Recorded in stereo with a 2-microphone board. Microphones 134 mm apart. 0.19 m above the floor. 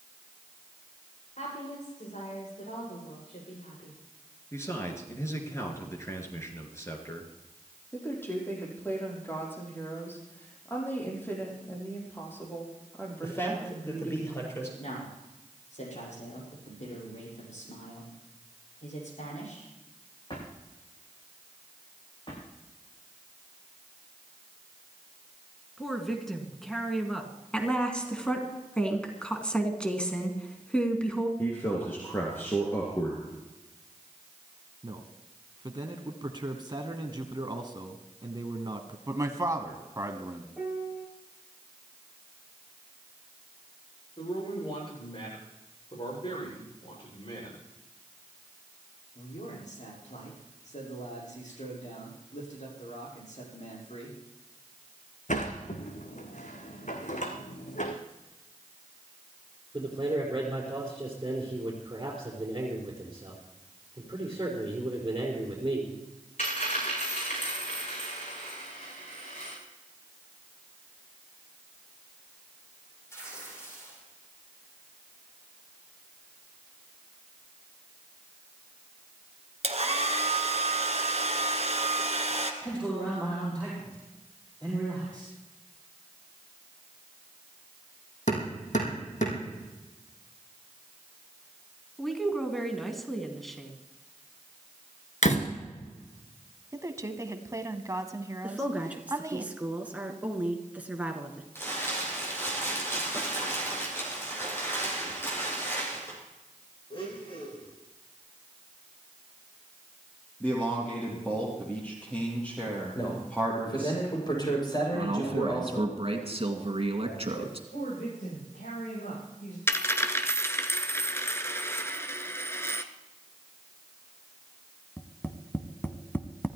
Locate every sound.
1.4 s a woman speaking: 65° left (ahead or behind), 9.5 m
4.5 s a man speaking: 20° left (ahead or behind), 3 m
7.9 s a woman speaking: 15° left (ahead or behind), 5.5 m
13.2 s a man speaking: 20° left (ahead or behind), 5.5 m
14.8 s a man speaking: 65° left (ahead or behind), 7 m
20.3 s a drawer: 40° left (ahead or behind), 7.5 m
25.8 s a woman speaking: centre (ahead or behind), 2.5 m
27.5 s a woman speaking: 5° left (ahead or behind), 2 m
31.4 s a man speaking: 20° left (ahead or behind), 3 m
34.8 s a man speaking: 35° right (ahead or behind), 1.3 m
39.1 s a man speaking: 25° right (ahead or behind), 1.2 m
40.6 s a piano: 10° right (ahead or behind), 3 m
44.2 s a man speaking: 40° left (ahead or behind), 9 m
49.1 s a man speaking: 65° left (ahead or behind), 7 m
55.3 s a sliding door: 70° left (ahead or behind), 2 m
59.7 s a man speaking: 25° right (ahead or behind), 5 m
66.4 s a dropped coin: 70° left (ahead or behind), 6 m
73.1 s tearing paper: 20° left (ahead or behind), 7.5 m
79.6 s a hair dryer: 55° right (ahead or behind), 1.6 m
82.6 s a man speaking: 10° left (ahead or behind), 6.5 m
88.3 s hammering: 65° left (ahead or behind), 4.5 m
92.0 s a woman speaking: centre (ahead or behind), 2 m
95.2 s a door slam: 65° left (ahead or behind), 2 m
96.7 s a woman speaking: 25° right (ahead or behind), 1.1 m
98.4 s a woman speaking: 10° right (ahead or behind), 2 m
101.5 s crumpling: 20° left (ahead or behind), 7.5 m
106.9 s a blender: 40° left (ahead or behind), 5.5 m
110.4 s a man speaking: 10° left (ahead or behind), 4.5 m
113.0 s a man speaking: 35° left (ahead or behind), 7.5 m
114.9 s a man speaking: 50° right (ahead or behind), 2.5 m
117.7 s a woman speaking: 85° left, 10 m
119.7 s a dropped coin: 20° left (ahead or behind), 1.1 m
125.0 s tapping: 15° left (ahead or behind), 0.9 m